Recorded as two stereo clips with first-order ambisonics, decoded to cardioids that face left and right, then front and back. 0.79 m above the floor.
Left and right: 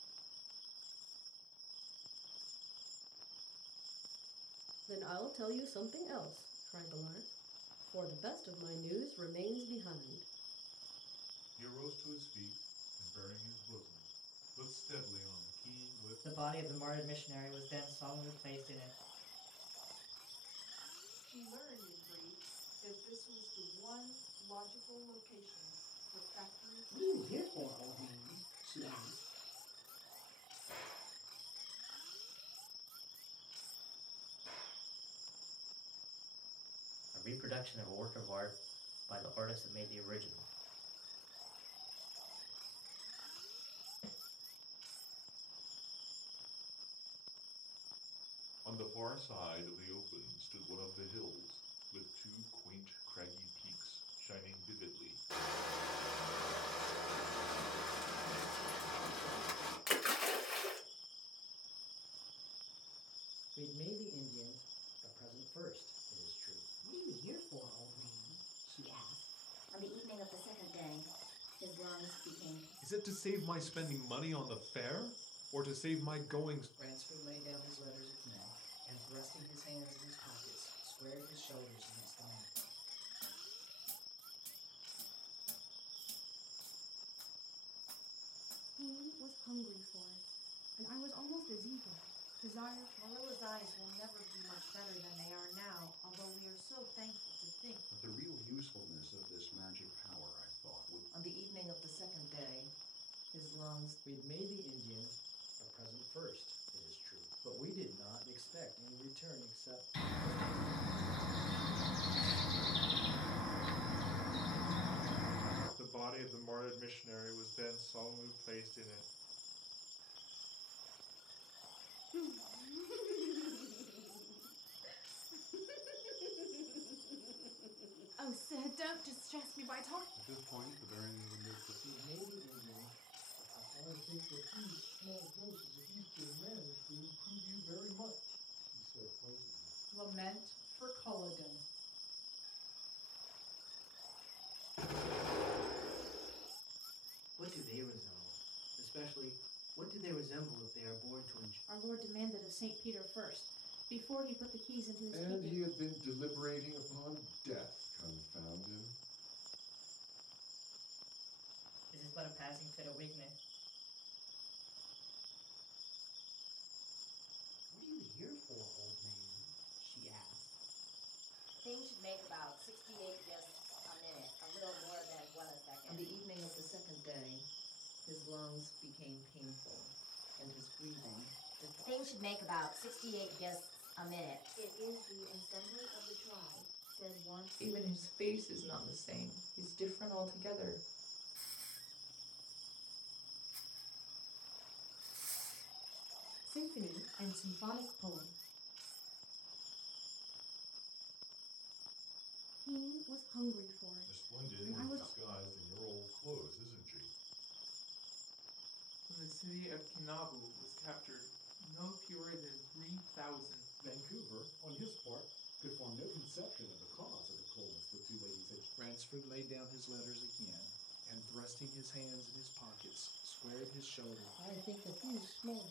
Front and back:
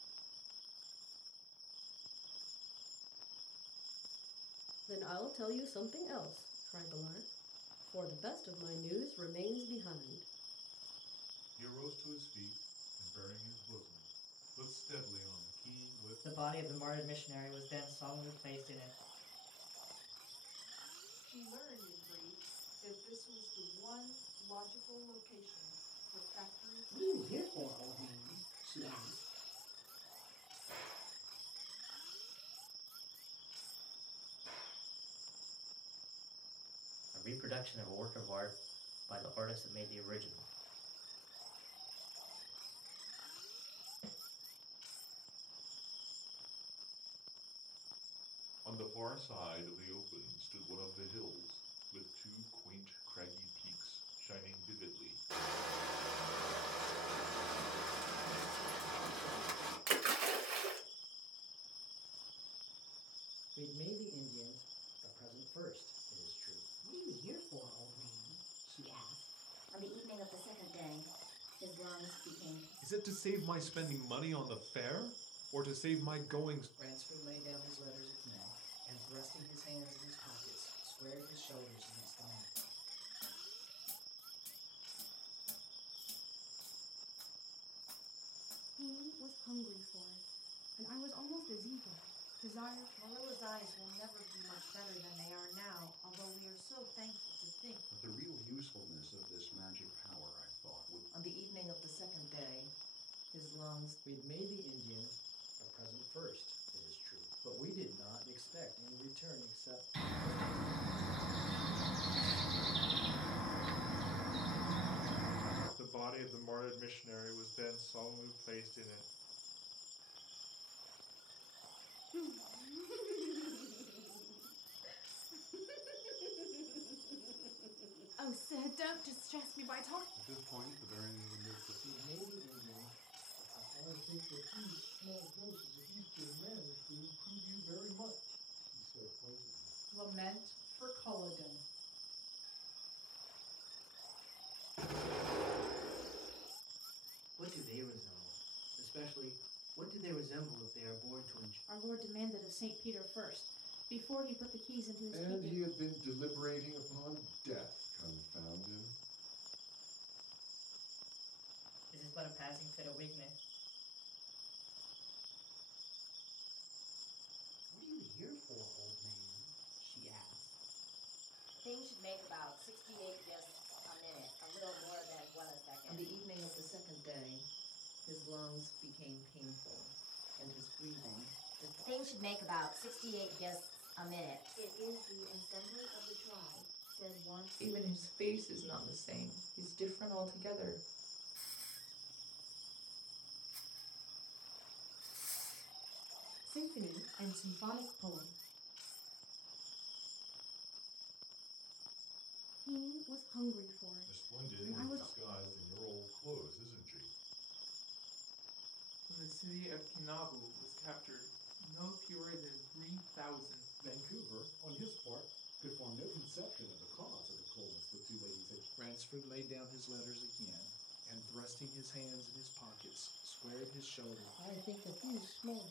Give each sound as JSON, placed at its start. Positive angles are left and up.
{"t": 4.9, "sound": "a woman speaking", "azimuth_deg": -75, "distance_m": 0.6}
{"t": 11.6, "sound": "a man speaking", "azimuth_deg": 130, "distance_m": 2.0}
{"t": 16.2, "sound": "a man speaking", "azimuth_deg": 0, "distance_m": 1.4}
{"t": 21.3, "sound": "a woman speaking", "azimuth_deg": -25, "distance_m": 1.3}
{"t": 26.9, "sound": "a woman speaking", "azimuth_deg": 135, "distance_m": 1.1}
{"t": 30.7, "sound": "a gunshot", "azimuth_deg": 175, "distance_m": 2.0}
{"t": 37.1, "sound": "a man speaking", "azimuth_deg": -135, "distance_m": 0.8}
{"t": 44.0, "sound": "a snare drum", "azimuth_deg": 155, "distance_m": 1.7}
{"t": 48.6, "sound": "a man speaking", "azimuth_deg": 115, "distance_m": 0.9}
{"t": 55.3, "sound": "crushing", "azimuth_deg": 150, "distance_m": 1.6}
{"t": 59.9, "sound": "a splash", "azimuth_deg": 170, "distance_m": 0.8}
{"t": 63.6, "sound": "a man speaking", "azimuth_deg": -170, "distance_m": 0.7}
{"t": 66.8, "sound": "a woman speaking", "azimuth_deg": 105, "distance_m": 1.5}
{"t": 69.7, "sound": "a woman speaking", "azimuth_deg": 115, "distance_m": 1.8}
{"t": 72.8, "sound": "a man speaking", "azimuth_deg": 180, "distance_m": 0.5}
{"t": 76.8, "sound": "a man speaking", "azimuth_deg": -140, "distance_m": 1.3}
{"t": 82.5, "sound": "a dropped coin", "azimuth_deg": -100, "distance_m": 0.8}
{"t": 88.8, "sound": "a woman speaking", "azimuth_deg": -85, "distance_m": 0.6}
{"t": 93.0, "sound": "a woman speaking", "azimuth_deg": 70, "distance_m": 0.8}
{"t": 97.9, "sound": "a man speaking", "azimuth_deg": 125, "distance_m": 1.2}
{"t": 101.1, "sound": "a woman speaking", "azimuth_deg": -30, "distance_m": 0.9}
{"t": 104.0, "sound": "a man speaking", "azimuth_deg": -155, "distance_m": 0.7}
{"t": 109.9, "sound": "a bird", "azimuth_deg": 120, "distance_m": 2.0}
{"t": 115.8, "sound": "a man speaking", "azimuth_deg": 5, "distance_m": 0.6}
{"t": 122.1, "sound": "laughter", "azimuth_deg": 95, "distance_m": 0.6}
{"t": 128.2, "sound": "a woman speaking", "azimuth_deg": -10, "distance_m": 0.6}
{"t": 130.2, "sound": "a man speaking", "azimuth_deg": 95, "distance_m": 0.6}
{"t": 131.8, "sound": "a man speaking", "azimuth_deg": -20, "distance_m": 0.8}
{"t": 133.7, "sound": "a man speaking", "azimuth_deg": 175, "distance_m": 2.0}
{"t": 139.9, "sound": "a woman speaking", "azimuth_deg": 165, "distance_m": 2.0}
{"t": 144.8, "sound": "an explosion", "azimuth_deg": 115, "distance_m": 1.3}
{"t": 147.4, "sound": "a man speaking", "azimuth_deg": 135, "distance_m": 1.3}
{"t": 151.7, "sound": "a woman speaking", "azimuth_deg": -115, "distance_m": 1.0}
{"t": 155.1, "sound": "a man speaking", "azimuth_deg": 150, "distance_m": 1.2}
{"t": 161.9, "sound": "a man speaking", "azimuth_deg": -40, "distance_m": 1.2}
{"t": 167.7, "sound": "a woman speaking", "azimuth_deg": 170, "distance_m": 2.0}
{"t": 171.6, "sound": "a woman speaking", "azimuth_deg": 10, "distance_m": 1.1}
{"t": 175.8, "sound": "a woman speaking", "azimuth_deg": 160, "distance_m": 1.9}
{"t": 181.8, "sound": "a woman speaking", "azimuth_deg": 145, "distance_m": 1.9}
{"t": 184.6, "sound": "a woman speaking", "azimuth_deg": -160, "distance_m": 1.3}
{"t": 187.6, "sound": "a woman speaking", "azimuth_deg": -150, "distance_m": 1.1}
{"t": 191.3, "sound": "a hiss", "azimuth_deg": -90, "distance_m": 1.0}
{"t": 196.5, "sound": "a woman speaking", "azimuth_deg": 155, "distance_m": 0.8}
{"t": 202.7, "sound": "a woman speaking", "azimuth_deg": -75, "distance_m": 0.6}
{"t": 204.1, "sound": "a man speaking", "azimuth_deg": 175, "distance_m": 2.0}
{"t": 209.1, "sound": "a woman speaking", "azimuth_deg": 170, "distance_m": 0.8}
{"t": 213.8, "sound": "a man speaking", "azimuth_deg": 155, "distance_m": 1.4}
{"t": 218.8, "sound": "a man speaking", "azimuth_deg": -95, "distance_m": 0.6}
{"t": 224.4, "sound": "a man speaking", "azimuth_deg": -25, "distance_m": 0.5}